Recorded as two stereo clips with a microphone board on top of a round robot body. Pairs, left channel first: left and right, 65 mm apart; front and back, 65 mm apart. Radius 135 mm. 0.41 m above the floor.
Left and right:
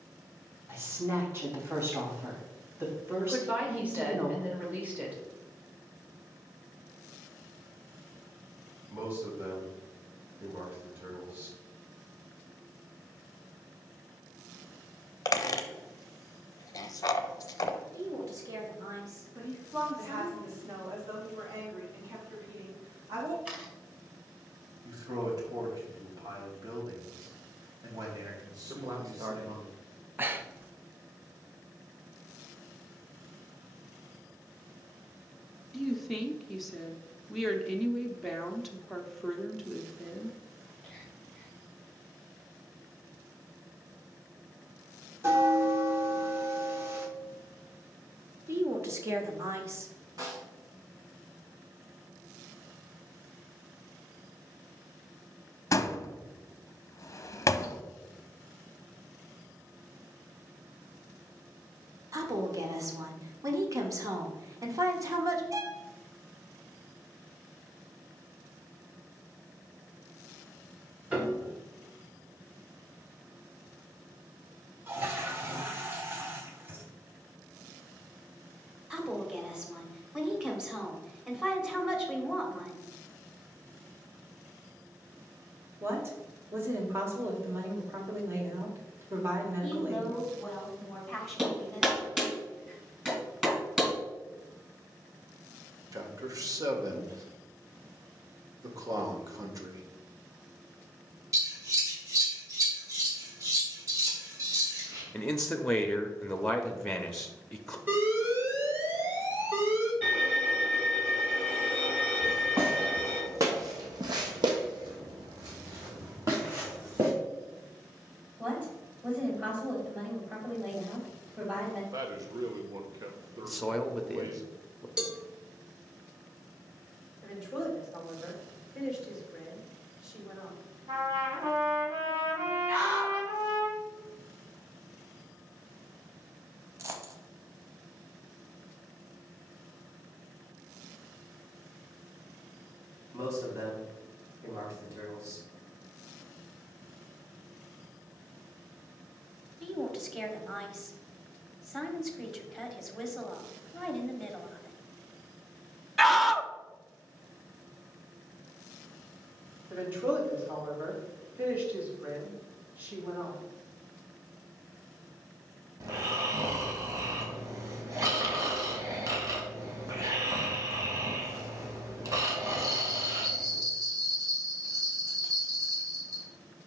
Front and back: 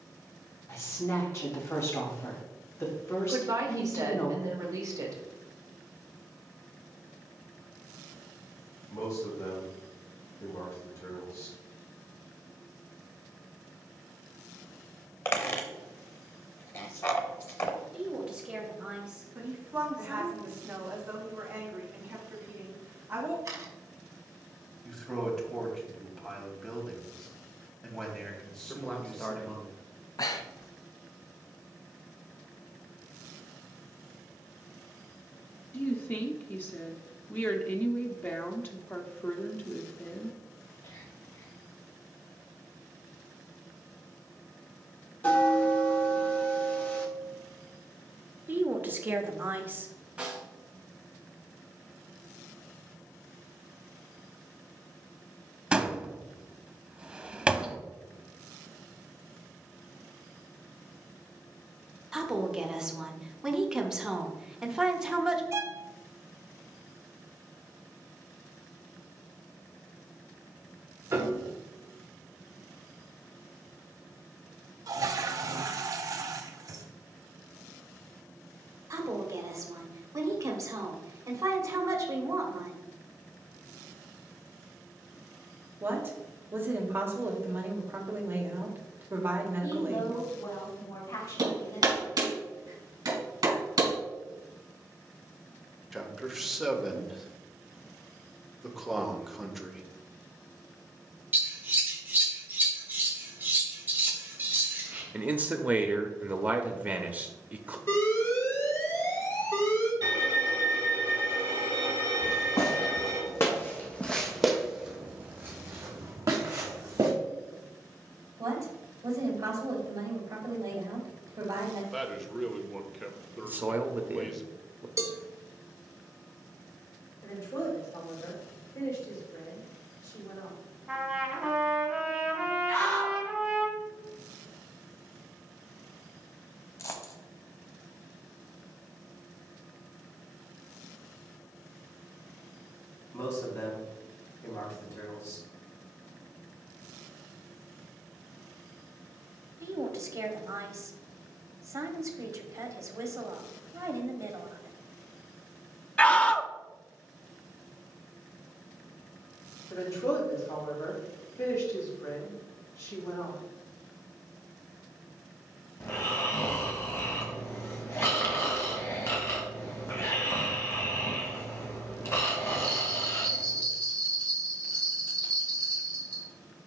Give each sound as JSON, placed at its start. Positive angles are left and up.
{"t": 0.7, "sound": "a woman speaking", "azimuth_deg": -40, "distance_m": 3.5}
{"t": 3.3, "sound": "a woman speaking", "azimuth_deg": -155, "distance_m": 2.5}
{"t": 8.9, "sound": "a man speaking", "azimuth_deg": -30, "distance_m": 3.0}
{"t": 15.2, "sound": "a squeak", "azimuth_deg": 55, "distance_m": 0.6}
{"t": 17.9, "sound": "a woman speaking", "azimuth_deg": -105, "distance_m": 2.5}
{"t": 19.4, "sound": "a woman speaking", "azimuth_deg": -120, "distance_m": 3.5}
{"t": 23.4, "sound": "a camera shutter", "azimuth_deg": -165, "distance_m": 2.0}
{"t": 24.8, "sound": "a man speaking", "azimuth_deg": -85, "distance_m": 3.0}
{"t": 28.7, "sound": "a man speaking", "azimuth_deg": -70, "distance_m": 1.9}
{"t": 30.2, "sound": "breathing", "azimuth_deg": -30, "distance_m": 0.6}
{"t": 35.7, "sound": "a woman speaking", "azimuth_deg": 0, "distance_m": 1.1}
{"t": 40.6, "sound": "whispering", "azimuth_deg": 5, "distance_m": 3.0}
{"t": 45.2, "sound": "a bell", "azimuth_deg": -55, "distance_m": 1.8}
{"t": 48.5, "sound": "a woman speaking", "azimuth_deg": -125, "distance_m": 1.3}
{"t": 50.2, "sound": "a snare drum", "azimuth_deg": -110, "distance_m": 3.5}
{"t": 55.7, "sound": "a door slam", "azimuth_deg": 110, "distance_m": 0.7}
{"t": 62.1, "sound": "a woman speaking", "azimuth_deg": -100, "distance_m": 1.6}
{"t": 65.5, "sound": "a violin", "azimuth_deg": -135, "distance_m": 0.5}
{"t": 71.1, "sound": "a piano", "azimuth_deg": -155, "distance_m": 1.9}
{"t": 74.9, "sound": "a toilet flushing", "azimuth_deg": -150, "distance_m": 0.6}
{"t": 78.9, "sound": "a woman speaking", "azimuth_deg": -165, "distance_m": 2.0}
{"t": 85.8, "sound": "a woman speaking", "azimuth_deg": -130, "distance_m": 1.9}
{"t": 89.6, "sound": "a woman speaking", "azimuth_deg": 0, "distance_m": 4.0}
{"t": 91.4, "sound": "hammering", "azimuth_deg": -170, "distance_m": 3.0}
{"t": 95.9, "sound": "a man speaking", "azimuth_deg": -95, "distance_m": 1.7}
{"t": 101.3, "sound": "scissors", "azimuth_deg": -120, "distance_m": 2.5}
{"t": 105.1, "sound": "a man speaking", "azimuth_deg": 160, "distance_m": 1.0}
{"t": 107.9, "sound": "an alarm", "azimuth_deg": -40, "distance_m": 2.5}
{"t": 110.0, "sound": "a violin", "azimuth_deg": -160, "distance_m": 3.5}
{"t": 112.2, "sound": "footsteps", "azimuth_deg": -25, "distance_m": 2.5}
{"t": 118.4, "sound": "a woman speaking", "azimuth_deg": -155, "distance_m": 4.0}
{"t": 121.9, "sound": "a man speaking", "azimuth_deg": -90, "distance_m": 1.4}
{"t": 123.4, "sound": "a man speaking", "azimuth_deg": 180, "distance_m": 1.1}
{"t": 125.0, "sound": "a cowbell", "azimuth_deg": -165, "distance_m": 1.5}
{"t": 127.2, "sound": "a woman speaking", "azimuth_deg": -10, "distance_m": 3.5}
{"t": 130.9, "sound": "a trumpet", "azimuth_deg": -105, "distance_m": 2.5}
{"t": 132.7, "sound": "a scream", "azimuth_deg": -35, "distance_m": 3.0}
{"t": 136.8, "sound": "a dropped coin", "azimuth_deg": -45, "distance_m": 0.9}
{"t": 143.1, "sound": "a man speaking", "azimuth_deg": -45, "distance_m": 3.5}
{"t": 149.6, "sound": "a woman speaking", "azimuth_deg": -175, "distance_m": 1.7}
{"t": 156.0, "sound": "a scream", "azimuth_deg": 0, "distance_m": 0.7}
{"t": 159.7, "sound": "a woman speaking", "azimuth_deg": -30, "distance_m": 3.5}
{"t": 165.8, "sound": "snoring", "azimuth_deg": -50, "distance_m": 1.8}
{"t": 172.6, "sound": "a bell", "azimuth_deg": -75, "distance_m": 2.5}